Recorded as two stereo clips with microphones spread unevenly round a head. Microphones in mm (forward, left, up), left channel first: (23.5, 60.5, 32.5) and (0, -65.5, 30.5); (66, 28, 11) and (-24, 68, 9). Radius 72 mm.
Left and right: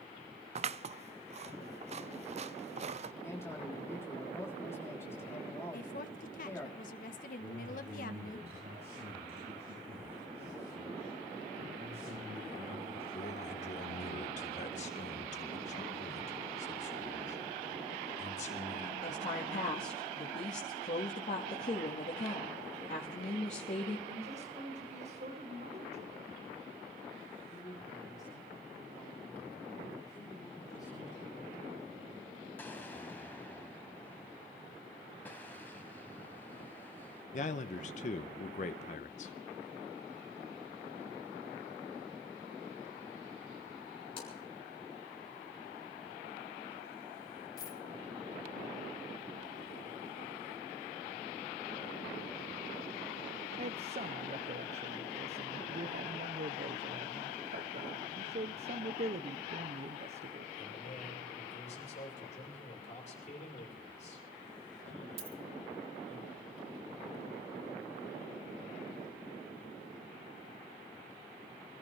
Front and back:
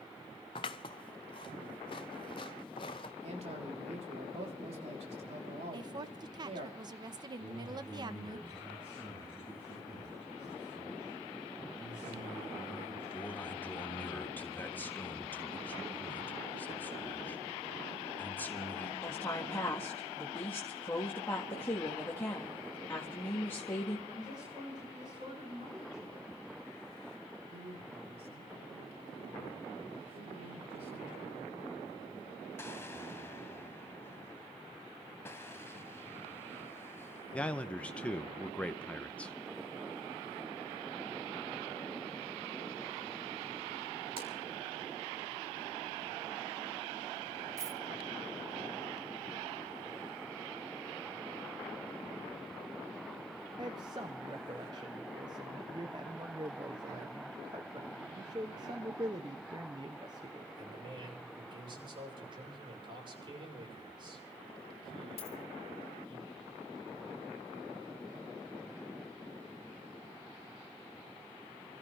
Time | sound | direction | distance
0.6 | scissors | 70° right | 0.6 m
3.2 | a man speaking | 150° left | 3.5 m
5.7 | a woman speaking | 110° left | 1.1 m
7.4 | a man speaking | 150° right | 9 m
13.1 | a man speaking | 45° left | 3.5 m
19.0 | a woman speaking | 40° left | 1.9 m
24.1 | a woman speaking | 140° right | 7 m
27.5 | a woman speaking | 145° left | 4 m
32.6 | an explosion | 15° left | 1.5 m
37.3 | a man speaking | 50° left | 0.8 m
44.2 | a splash | 130° left | 6 m
47.6 | a dropped coin | 130° left | 1.0 m
53.6 | a man speaking | 145° right | 0.7 m
60.6 | a man speaking | 120° left | 7 m
65.2 | a dropped coin | 60° right | 2.5 m